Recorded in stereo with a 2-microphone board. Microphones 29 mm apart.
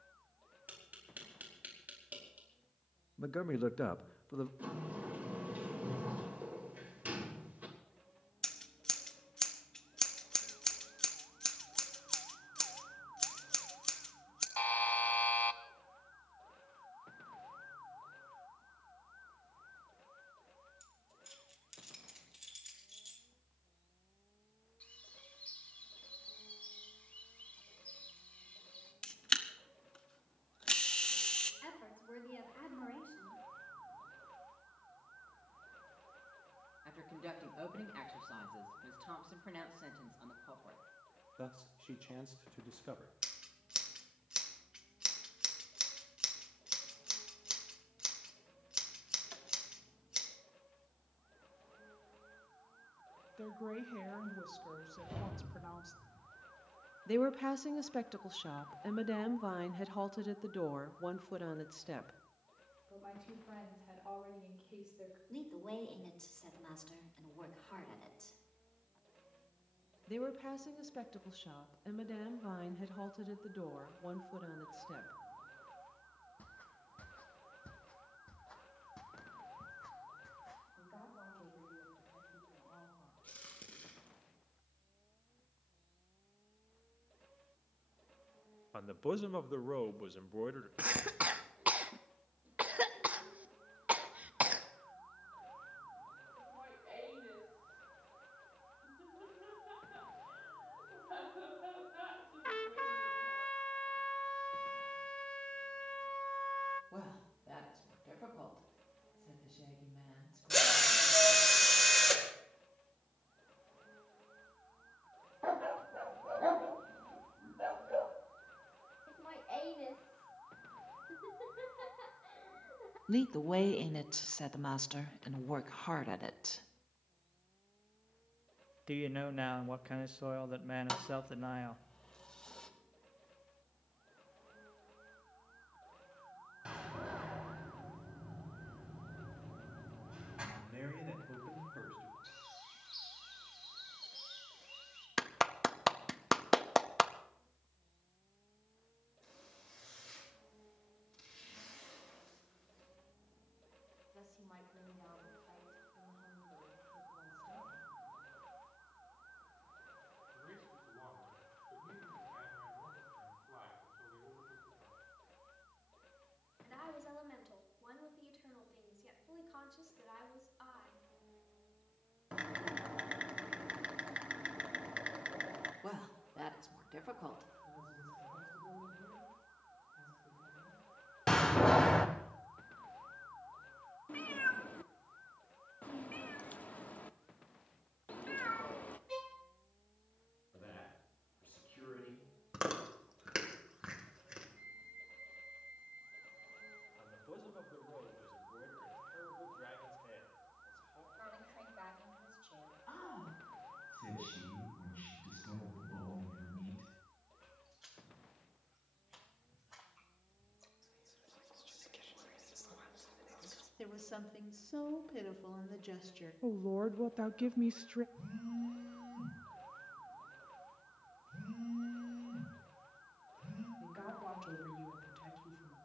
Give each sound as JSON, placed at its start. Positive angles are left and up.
{"t": 0.7, "sound": "tapping", "side_deg": -85, "distance_m": 4.5}
{"t": 3.2, "sound": "a man speaking", "side_deg": 30, "distance_m": 0.6}
{"t": 4.6, "sound": "a sliding door", "side_deg": -75, "distance_m": 3.0}
{"t": 8.4, "sound": "scissors", "side_deg": 20, "distance_m": 1.1}
{"t": 14.6, "sound": "a buzzer", "side_deg": 75, "distance_m": 0.6}
{"t": 20.8, "sound": "keys jangling", "side_deg": -15, "distance_m": 3.5}
{"t": 24.8, "sound": "a bird", "side_deg": 50, "distance_m": 1.3}
{"t": 29.0, "sound": "a camera shutter", "side_deg": 30, "distance_m": 1.1}
{"t": 31.6, "sound": "a woman speaking", "side_deg": 75, "distance_m": 3.5}
{"t": 36.9, "sound": "a woman speaking", "side_deg": -45, "distance_m": 1.7}
{"t": 41.4, "sound": "a man speaking", "side_deg": -40, "distance_m": 0.9}
{"t": 43.2, "sound": "scissors", "side_deg": -30, "distance_m": 1.7}
{"t": 49.3, "sound": "a pop", "side_deg": 55, "distance_m": 2.0}
{"t": 53.4, "sound": "a woman speaking", "side_deg": 0, "distance_m": 1.5}
{"t": 55.0, "sound": "a whoosh", "side_deg": -30, "distance_m": 7.0}
{"t": 57.1, "sound": "a woman speaking", "side_deg": -5, "distance_m": 0.8}
{"t": 62.9, "sound": "a woman speaking", "side_deg": -20, "distance_m": 5.5}
{"t": 65.3, "sound": "a woman speaking", "side_deg": 25, "distance_m": 3.5}
{"t": 70.1, "sound": "a woman speaking", "side_deg": 5, "distance_m": 1.2}
{"t": 76.4, "sound": "footsteps", "side_deg": 65, "distance_m": 1.7}
{"t": 80.8, "sound": "a woman speaking", "side_deg": 45, "distance_m": 3.5}
{"t": 83.2, "sound": "a crack", "side_deg": 65, "distance_m": 4.5}
{"t": 88.7, "sound": "a man speaking", "side_deg": 0, "distance_m": 0.5}
{"t": 90.8, "sound": "a cough", "side_deg": -60, "distance_m": 0.8}
{"t": 96.3, "sound": "laughter", "side_deg": -45, "distance_m": 5.5}
{"t": 102.4, "sound": "a trumpet", "side_deg": 35, "distance_m": 0.7}
{"t": 106.9, "sound": "a woman speaking", "side_deg": 15, "distance_m": 3.5}
{"t": 110.5, "sound": "a drill", "side_deg": 10, "distance_m": 2.5}
{"t": 115.4, "sound": "a dog barking", "side_deg": -55, "distance_m": 1.2}
{"t": 119.1, "sound": "laughter", "side_deg": 40, "distance_m": 0.7}
{"t": 123.1, "sound": "a woman speaking", "side_deg": 30, "distance_m": 0.6}
{"t": 128.9, "sound": "a man speaking", "side_deg": -35, "distance_m": 0.5}
{"t": 130.9, "sound": "a thud", "side_deg": 25, "distance_m": 1.3}
{"t": 136.7, "sound": "a door slam", "side_deg": -35, "distance_m": 4.5}
{"t": 140.6, "sound": "a man speaking", "side_deg": -70, "distance_m": 3.0}
{"t": 142.2, "sound": "a bird", "side_deg": 0, "distance_m": 4.5}
{"t": 145.2, "sound": "a clap", "side_deg": 10, "distance_m": 0.5}
{"t": 149.2, "sound": "a zipper", "side_deg": 15, "distance_m": 9.5}
{"t": 154.1, "sound": "a woman speaking", "side_deg": -10, "distance_m": 6.5}
{"t": 160.3, "sound": "a man speaking", "side_deg": -55, "distance_m": 5.5}
{"t": 166.6, "sound": "a woman speaking", "side_deg": -10, "distance_m": 5.0}
{"t": 172.3, "sound": "typing on a keyboard", "side_deg": -45, "distance_m": 1.4}
{"t": 175.8, "sound": "a woman speaking", "side_deg": -15, "distance_m": 1.6}
{"t": 177.6, "sound": "a woman speaking", "side_deg": 20, "distance_m": 6.0}
{"t": 181.3, "sound": "a door slam", "side_deg": 25, "distance_m": 1.7}
{"t": 184.1, "sound": "a cat meowing", "side_deg": 60, "distance_m": 0.7}
{"t": 189.1, "sound": "a violin", "side_deg": -25, "distance_m": 2.5}
{"t": 190.5, "sound": "a man speaking", "side_deg": 75, "distance_m": 8.5}
{"t": 192.5, "sound": "chewing", "side_deg": -30, "distance_m": 2.5}
{"t": 194.6, "sound": "a flute", "side_deg": -55, "distance_m": 1.6}
{"t": 197.0, "sound": "a man speaking", "side_deg": 25, "distance_m": 4.0}
{"t": 201.2, "sound": "a woman speaking", "side_deg": -45, "distance_m": 4.0}
{"t": 202.9, "sound": "a man speaking", "side_deg": 80, "distance_m": 8.0}
{"t": 207.4, "sound": "footsteps", "side_deg": -10, "distance_m": 4.0}
{"t": 210.8, "sound": "whispering", "side_deg": -5, "distance_m": 1.2}
{"t": 213.8, "sound": "a woman speaking", "side_deg": 10, "distance_m": 1.7}
{"t": 216.4, "sound": "a woman speaking", "side_deg": -35, "distance_m": 0.6}
{"t": 218.2, "sound": "a phone buzzing", "side_deg": -40, "distance_m": 7.0}
{"t": 223.8, "sound": "a woman speaking", "side_deg": -15, "distance_m": 4.5}